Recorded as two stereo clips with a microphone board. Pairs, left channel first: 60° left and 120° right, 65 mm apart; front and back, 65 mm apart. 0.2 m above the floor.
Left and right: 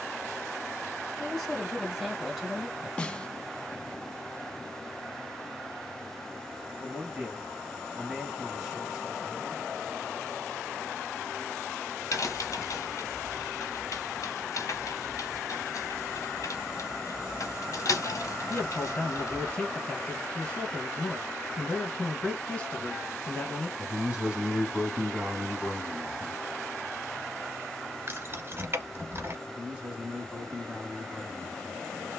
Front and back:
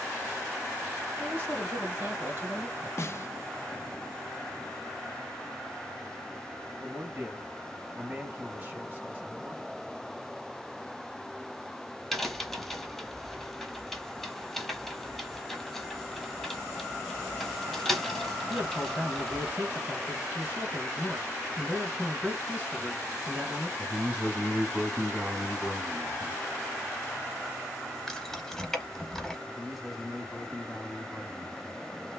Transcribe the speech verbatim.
Well, this is a good example to learn from. One day, a man came to show himself to his wife. Leopold found an idea to take the package to his girlfriend's milk, and then obtain a great price for her from that one. The house was nearly broken down and groaning. The house was nearly broken down and groaning.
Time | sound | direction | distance
1.2 | a woman speaking | 150° left | 2.5 m
3.0 | a snare drum | 5° right | 0.5 m
6.8 | a man speaking | 165° left | 1.7 m
12.1 | a crack | 90° left | 1.0 m
18.5 | a man speaking | 120° left | 1.7 m
23.8 | a man speaking | 160° right | 1.6 m
28.1 | keys jangling | 85° right | 1.3 m
29.4 | a man speaking | 95° right | 1.0 m